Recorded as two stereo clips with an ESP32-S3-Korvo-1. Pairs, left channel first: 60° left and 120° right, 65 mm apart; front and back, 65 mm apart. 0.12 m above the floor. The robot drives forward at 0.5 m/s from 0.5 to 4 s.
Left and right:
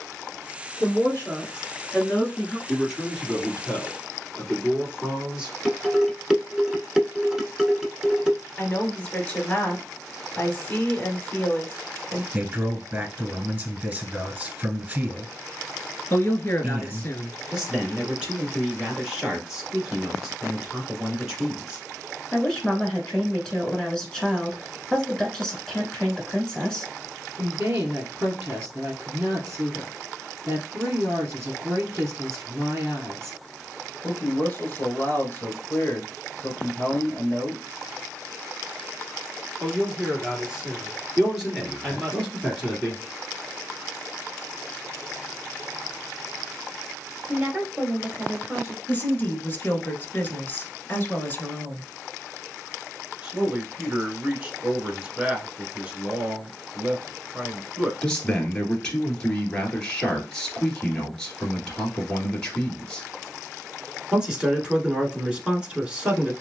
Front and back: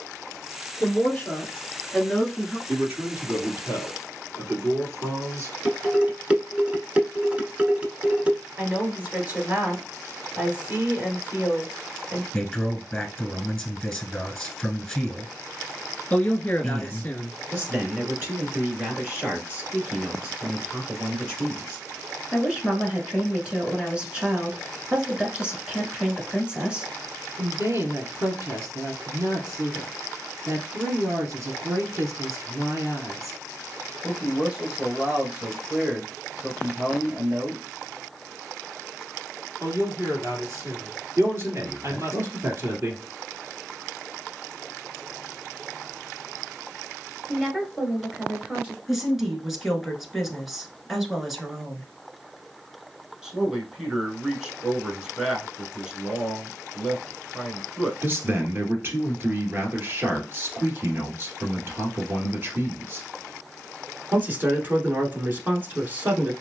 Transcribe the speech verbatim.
Some more shots, and those behind. He returned to the hotel. At the door, Franz. I know he's Richard Math. I see and feel it. And they drove back the Romans and Visigoths from the field. Oh, you'll hear about and it soon. Just then, there were two or three rather sharp squeaky notes from the top of one of the trees. I wish Mama had trained me to it when I was a child, as the Duchess of Kent trained the princess. In vain I protest that I could not see her. That three yards is a great distance to my eyes. Who can whistle so loud, so clear, so compelling a note? Oh, you'll hear about it soon. Yours and Eddie. I must get back to Timothy. Never fully recovered consciousness. This indeed was Gilbert's business, as well as her own. Slowly, Peter reached over his back with his long left hind foot. Just then, there were two or three rather sharp, squeaky notes from the top of one of the trees. Once he started toward the north in response to a sudden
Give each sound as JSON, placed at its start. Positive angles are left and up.
{"t": 0.8, "sound": "a woman speaking", "azimuth_deg": 30, "distance_m": 2.0}
{"t": 2.7, "sound": "a man speaking", "azimuth_deg": 155, "distance_m": 2.0}
{"t": 5.7, "sound": "dishes clattering", "azimuth_deg": 180, "distance_m": 0.9}
{"t": 8.6, "sound": "a woman speaking", "azimuth_deg": 125, "distance_m": 1.9}
{"t": 12.3, "sound": "a man speaking", "azimuth_deg": -80, "distance_m": 1.3}
{"t": 16.1, "sound": "a man speaking", "azimuth_deg": 45, "distance_m": 1.2}
{"t": 17.5, "sound": "a man speaking", "azimuth_deg": 165, "distance_m": 1.9}
{"t": 22.3, "sound": "a woman speaking", "azimuth_deg": 140, "distance_m": 1.7}
{"t": 27.4, "sound": "a woman speaking", "azimuth_deg": -160, "distance_m": 1.9}
{"t": 34.0, "sound": "a man speaking", "azimuth_deg": 115, "distance_m": 1.7}
{"t": 39.6, "sound": "a man speaking", "azimuth_deg": 165, "distance_m": 2.0}
{"t": 41.2, "sound": "a man speaking", "azimuth_deg": 150, "distance_m": 2.0}
{"t": 47.3, "sound": "a woman speaking", "azimuth_deg": -135, "distance_m": 1.4}
{"t": 48.9, "sound": "a woman speaking", "azimuth_deg": 95, "distance_m": 1.2}
{"t": 53.2, "sound": "a man speaking", "azimuth_deg": -120, "distance_m": 1.1}
{"t": 58.0, "sound": "a man speaking", "azimuth_deg": 140, "distance_m": 1.6}
{"t": 64.1, "sound": "a man speaking", "azimuth_deg": 180, "distance_m": 1.1}